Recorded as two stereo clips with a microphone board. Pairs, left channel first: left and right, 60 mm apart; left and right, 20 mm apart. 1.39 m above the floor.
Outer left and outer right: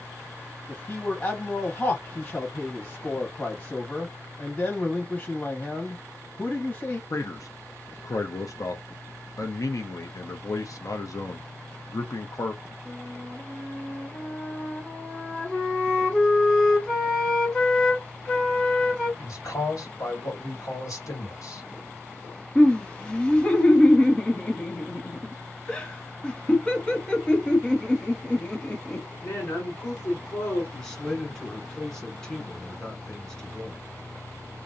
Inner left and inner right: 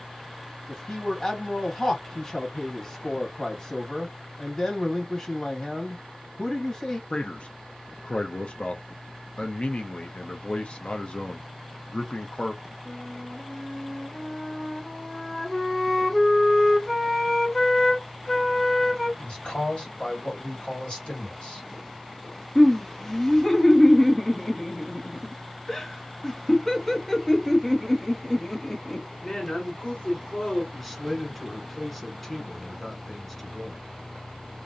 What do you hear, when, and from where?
0.7 s a man speaking: 30° left (ahead or behind), 1.1 m
7.1 s a man speaking: 70° left (ahead or behind), 0.5 m
12.8 s a flute: 20° left (ahead or behind), 1.5 m
19.2 s a man speaking: 65° left (ahead or behind), 1.7 m
22.6 s laughter: 15° left (ahead or behind), 0.8 m
29.2 s a woman speaking: 70° left (ahead or behind), 1.5 m
30.7 s a man speaking: 20° left (ahead or behind), 1.5 m